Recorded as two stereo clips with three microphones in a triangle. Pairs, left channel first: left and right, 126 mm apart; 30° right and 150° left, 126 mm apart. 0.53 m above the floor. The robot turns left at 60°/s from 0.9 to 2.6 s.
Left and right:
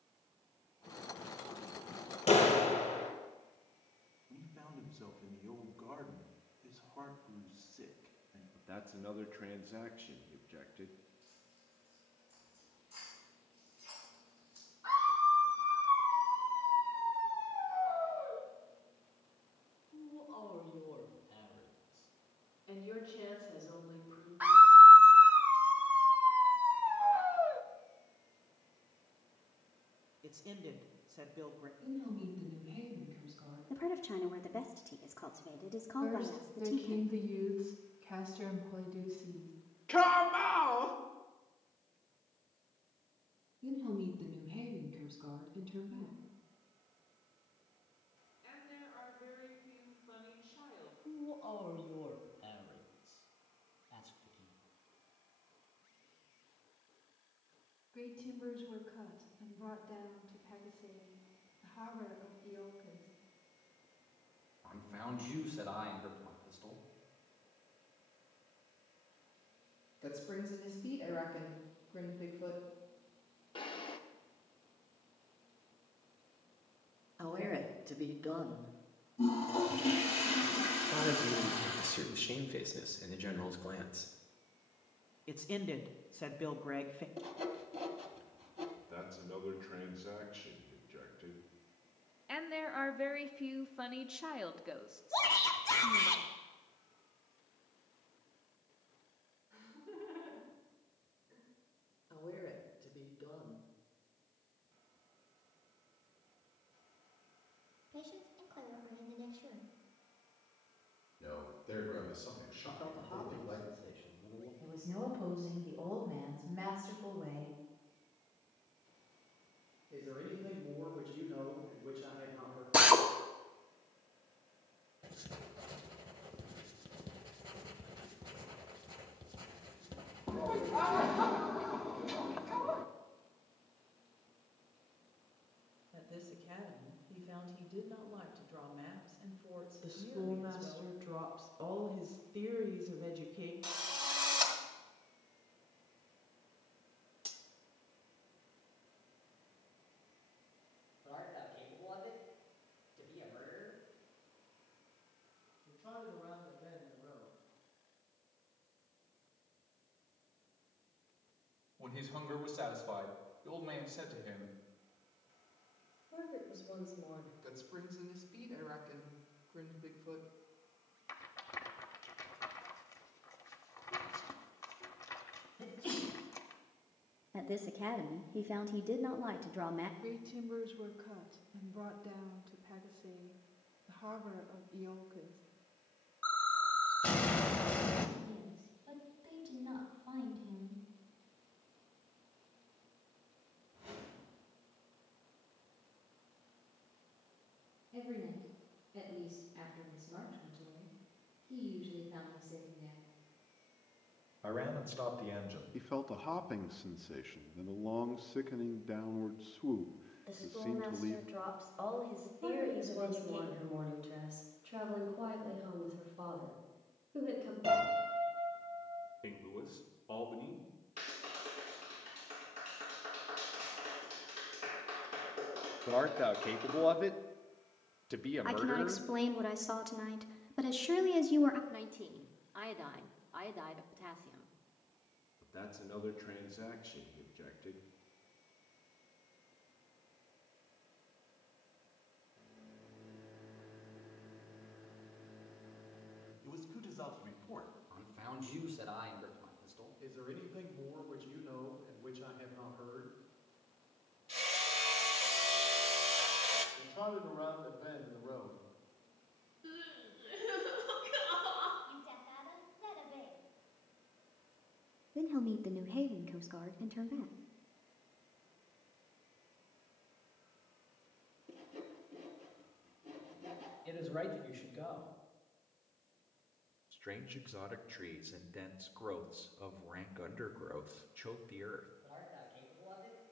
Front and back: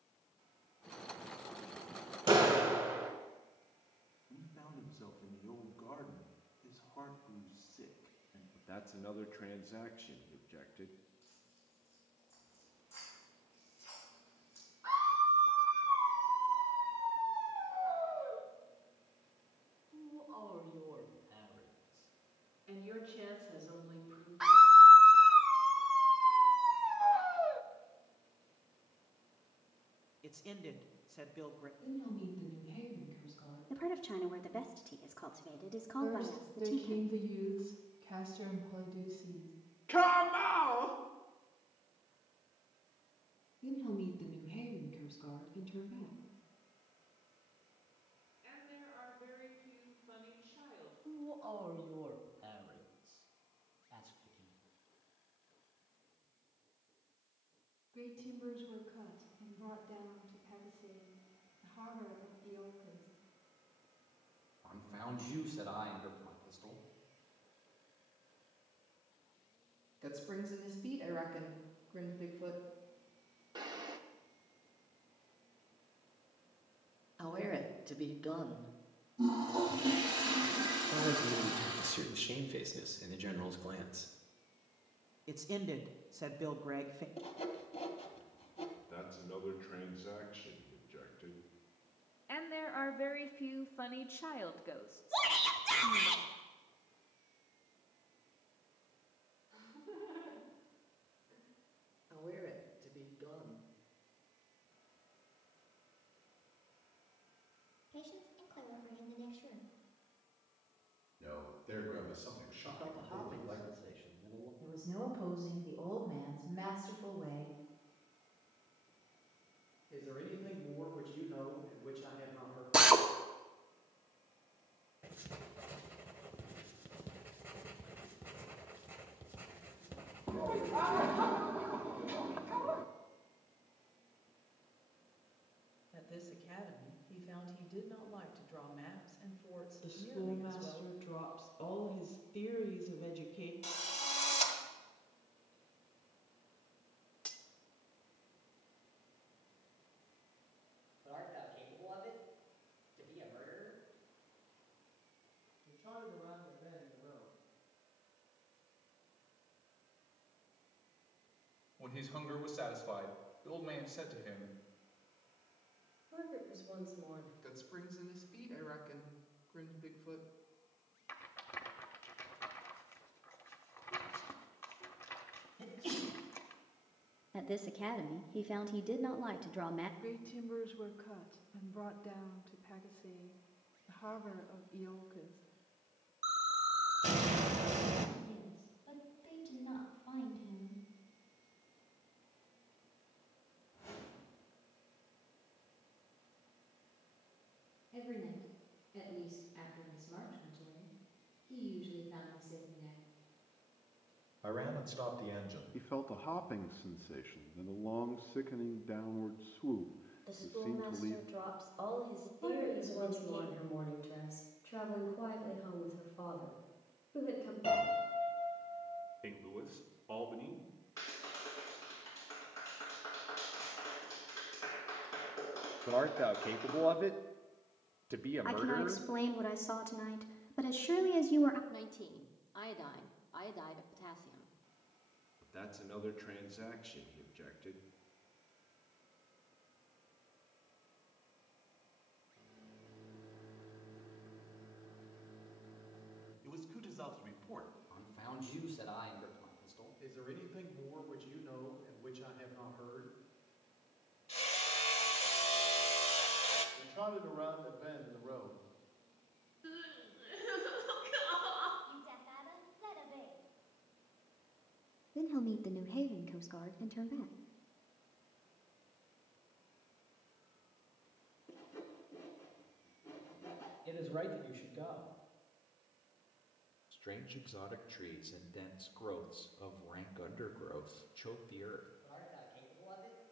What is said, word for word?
He found himself in the old garden. His heart grew sick. And but that's another transaction, he objected. Who are your parents? And your chance has only proved... It's ended, said Bill Gray. Then he'll meet the New Haven Coast Guard. The part of China where the best tea is cultivated is called First, by us the tea. There came the youths, Castor and Polydeuces. Come on! Then he'll meet the New Haven Coast Guard and turn back. And there are very few funny child. Who are your parents? Asked Vicky. Great timbers were cut and brought down to Palisade, the harbor of Iolcus. Confound you, said I, and gripped my pistol. Got springs in his feet, I reckon, grinned Bigfoot. I'll wear it to be done. Thought of you a certain shamefacedness in the general's glance. It's ended, said Bill Gregg. That's another transaction, he objected. And there are very few funny child ghosts. What are you doing? I'll wear it to be done. Patience and Clara are in the next room. No, their grub is something shocking. About the hopping sensation. There was no opposing the old man's masterful way. Is there anything more which you know and which I have not heard? At this academy, he found he did not like to draw maps and forts. The schoolmaster well. drops all his theories of education. But art thou capable of it? To be a murderer? We trotted around the bend in the road. When his hunger was satisfied, the old man said to him, Margaret was once more. Got springs in his feet, I reckon, grinned Bigfoot. At this academy, he found he did not like to draw maps. Great timbers were cut and brought down to Palisade, the harbor of Iolcus. Yes, but they did not find him. Every night, at least after Miss March went away, he usually found me sitting there. I ran and stopped the engine. He felt a hopping sensation, then a long, sickening downward swoop. The schoolmaster drops all his theories of once more in her morning dress, traveling quietly home with her father, who had come back. Saint Louis, Albany. But art thou capable of it? To be a murderer? I cannot explain what I saw tonight, but as surely as you were... nineteen. Iodine. Iodide of potassium. But that's another transaction, he objected. It was Kutuzov's report. Confound you, said I, and gripped my pistol. Is there anything more which you know and which I have not heard? We trotted around the bend in the road. Then he'll meet the New Haven Coast Guard and turn back. It is right that you should go. Strange exotic trees and dense growths of rank undergrowth choke the earth. But art thou capable of it?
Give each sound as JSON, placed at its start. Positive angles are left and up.
{"t": 2.3, "sound": "a clap", "azimuth_deg": 110, "distance_m": 1.8}
{"t": 4.3, "sound": "a man speaking", "azimuth_deg": -60, "distance_m": 1.4}
{"t": 8.6, "sound": "a man speaking", "azimuth_deg": -50, "distance_m": 0.6}
{"t": 11.2, "sound": "tearing paper", "azimuth_deg": -95, "distance_m": 6.5}
{"t": 14.8, "sound": "a scream", "azimuth_deg": -145, "distance_m": 5.0}
{"t": 19.9, "sound": "a man speaking", "azimuth_deg": 95, "distance_m": 2.0}
{"t": 22.7, "sound": "a woman speaking", "azimuth_deg": 140, "distance_m": 4.5}
{"t": 24.4, "sound": "a scream", "azimuth_deg": -130, "distance_m": 0.6}
{"t": 30.2, "sound": "a man speaking", "azimuth_deg": -115, "distance_m": 0.9}
{"t": 31.8, "sound": "a woman speaking", "azimuth_deg": -70, "distance_m": 6.5}
{"t": 33.7, "sound": "a woman speaking", "azimuth_deg": 40, "distance_m": 0.8}
{"t": 36.0, "sound": "a woman speaking", "azimuth_deg": -165, "distance_m": 2.5}
{"t": 39.9, "sound": "a shout", "azimuth_deg": 25, "distance_m": 1.1}
{"t": 43.6, "sound": "a woman speaking", "azimuth_deg": -55, "distance_m": 4.5}
{"t": 48.4, "sound": "a woman speaking", "azimuth_deg": 135, "distance_m": 4.5}
{"t": 51.0, "sound": "a man speaking", "azimuth_deg": 105, "distance_m": 2.0}
{"t": 57.9, "sound": "a woman speaking", "azimuth_deg": 170, "distance_m": 4.0}
{"t": 64.6, "sound": "a man speaking", "azimuth_deg": -165, "distance_m": 3.0}
{"t": 70.0, "sound": "a woman speaking", "azimuth_deg": 140, "distance_m": 2.5}
{"t": 73.5, "sound": "a drawer", "azimuth_deg": 110, "distance_m": 0.6}
{"t": 77.2, "sound": "a man speaking", "azimuth_deg": -135, "distance_m": 1.5}
{"t": 79.2, "sound": "a toilet flushing", "azimuth_deg": 105, "distance_m": 4.5}
{"t": 80.9, "sound": "a man speaking", "azimuth_deg": 160, "distance_m": 1.5}
{"t": 85.3, "sound": "a man speaking", "azimuth_deg": 155, "distance_m": 0.7}
{"t": 87.2, "sound": "sawing", "azimuth_deg": -60, "distance_m": 1.1}
{"t": 88.8, "sound": "a man speaking", "azimuth_deg": -105, "distance_m": 1.9}
{"t": 92.3, "sound": "a woman speaking", "azimuth_deg": -15, "distance_m": 0.6}
{"t": 95.1, "sound": "a shout", "azimuth_deg": 65, "distance_m": 1.0}
{"t": 99.5, "sound": "laughter", "azimuth_deg": -160, "distance_m": 6.0}
{"t": 102.1, "sound": "a man speaking", "azimuth_deg": 95, "distance_m": 1.4}
{"t": 107.9, "sound": "a woman speaking", "azimuth_deg": -45, "distance_m": 2.5}
{"t": 111.2, "sound": "a man speaking", "azimuth_deg": 140, "distance_m": 6.5}
{"t": 112.7, "sound": "a man speaking", "azimuth_deg": 120, "distance_m": 1.4}
{"t": 114.6, "sound": "a woman speaking", "azimuth_deg": -150, "distance_m": 2.5}
{"t": 119.9, "sound": "a man speaking", "azimuth_deg": -120, "distance_m": 4.0}
{"t": 122.7, "sound": "a drill", "azimuth_deg": -145, "distance_m": 0.9}
{"t": 125.0, "sound": "writing", "azimuth_deg": -135, "distance_m": 1.0}
{"t": 130.3, "sound": "laughter", "azimuth_deg": -175, "distance_m": 0.6}
{"t": 135.9, "sound": "a woman speaking", "azimuth_deg": -115, "distance_m": 2.5}
{"t": 139.8, "sound": "a woman speaking", "azimuth_deg": -45, "distance_m": 2.5}
{"t": 143.6, "sound": "a drill", "azimuth_deg": -35, "distance_m": 1.2}
{"t": 147.2, "sound": "cutlery clinking", "azimuth_deg": -110, "distance_m": 0.6}
{"t": 151.0, "sound": "a man speaking", "azimuth_deg": 140, "distance_m": 6.5}
{"t": 155.7, "sound": "a man speaking", "azimuth_deg": 170, "distance_m": 6.0}
{"t": 161.8, "sound": "a man speaking", "azimuth_deg": -120, "distance_m": 2.5}
{"t": 166.1, "sound": "a woman speaking", "azimuth_deg": 120, "distance_m": 2.5}
{"t": 167.4, "sound": "a woman speaking", "azimuth_deg": -115, "distance_m": 2.5}
{"t": 171.1, "sound": "a rattle", "azimuth_deg": 35, "distance_m": 0.9}
{"t": 175.6, "sound": "a sneeze", "azimuth_deg": 165, "distance_m": 6.5}
{"t": 177.3, "sound": "a woman speaking", "azimuth_deg": -135, "distance_m": 0.8}
{"t": 180.0, "sound": "a woman speaking", "azimuth_deg": -100, "distance_m": 1.1}
{"t": 186.2, "sound": "an explosion", "azimuth_deg": 165, "distance_m": 1.0}
{"t": 188.2, "sound": "a woman speaking", "azimuth_deg": -65, "distance_m": 4.0}
{"t": 193.7, "sound": "a whoosh", "azimuth_deg": -95, "distance_m": 3.5}
{"t": 197.9, "sound": "a woman speaking", "azimuth_deg": -120, "distance_m": 4.5}
{"t": 204.4, "sound": "a man speaking", "azimuth_deg": -160, "distance_m": 1.9}
{"t": 205.7, "sound": "a man speaking", "azimuth_deg": 0, "distance_m": 0.6}
{"t": 210.3, "sound": "a woman speaking", "azimuth_deg": -165, "distance_m": 2.5}
{"t": 212.4, "sound": "a woman speaking", "azimuth_deg": -100, "distance_m": 5.0}
{"t": 217.6, "sound": "a piano", "azimuth_deg": -60, "distance_m": 5.5}
{"t": 219.2, "sound": "a man speaking", "azimuth_deg": 90, "distance_m": 1.4}
{"t": 221.0, "sound": "a clap", "azimuth_deg": -95, "distance_m": 4.5}
{"t": 225.9, "sound": "a man speaking", "azimuth_deg": 175, "distance_m": 0.6}
{"t": 228.4, "sound": "a woman speaking", "azimuth_deg": 0, "distance_m": 0.9}
{"t": 231.7, "sound": "a woman speaking", "azimuth_deg": -25, "distance_m": 0.8}
{"t": 235.4, "sound": "a man speaking", "azimuth_deg": 60, "distance_m": 1.4}
{"t": 242.4, "sound": "a microwave", "azimuth_deg": -175, "distance_m": 1.4}
{"t": 246.4, "sound": "a man speaking", "azimuth_deg": 70, "distance_m": 1.3}
{"t": 247.9, "sound": "a man speaking", "azimuth_deg": -70, "distance_m": 1.7}
{"t": 250.0, "sound": "a man speaking", "azimuth_deg": -125, "distance_m": 3.5}
{"t": 254.3, "sound": "hammering", "azimuth_deg": -60, "distance_m": 1.0}
{"t": 256.8, "sound": "a man speaking", "azimuth_deg": 135, "distance_m": 2.5}
{"t": 259.6, "sound": "crying", "azimuth_deg": -135, "distance_m": 2.5}
{"t": 261.9, "sound": "a woman speaking", "azimuth_deg": 115, "distance_m": 3.0}
{"t": 265.1, "sound": "a woman speaking", "azimuth_deg": -50, "distance_m": 0.7}
{"t": 271.5, "sound": "sawing", "azimuth_deg": -95, "distance_m": 2.0}
{"t": 273.9, "sound": "a man speaking", "azimuth_deg": 180, "distance_m": 3.0}
{"t": 276.9, "sound": "a man speaking", "azimuth_deg": -20, "distance_m": 1.0}
{"t": 282.0, "sound": "a man speaking", "azimuth_deg": -80, "distance_m": 5.5}